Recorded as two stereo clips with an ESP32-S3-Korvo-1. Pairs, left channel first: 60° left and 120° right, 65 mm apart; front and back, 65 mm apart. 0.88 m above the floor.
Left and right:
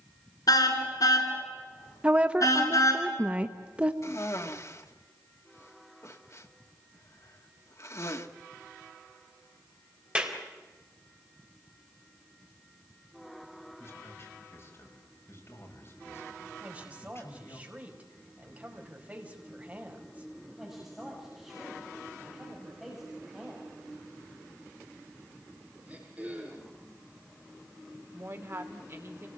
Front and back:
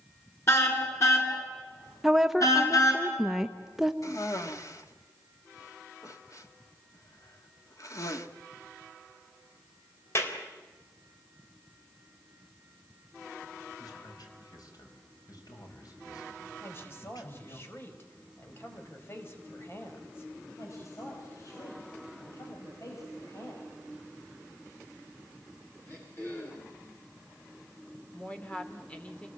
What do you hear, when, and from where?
0.5 s a car horn: 45° left, 5.5 m; by 3.0 s 25° left, 5.5 m
2.0 s a woman speaking: 105° right, 0.8 m
4.0 s a cough: 25° left, 2 m
10.2 s a clap: 50° right, 3.5 m
13.8 s a man speaking: 10° left, 6 m
16.6 s a woman speaking: 55° right, 5 m
20.6 s a woman speaking: 35° right, 5.5 m
25.9 s throat clearing: 50° right, 9.5 m
28.1 s a woman speaking: 75° right, 3 m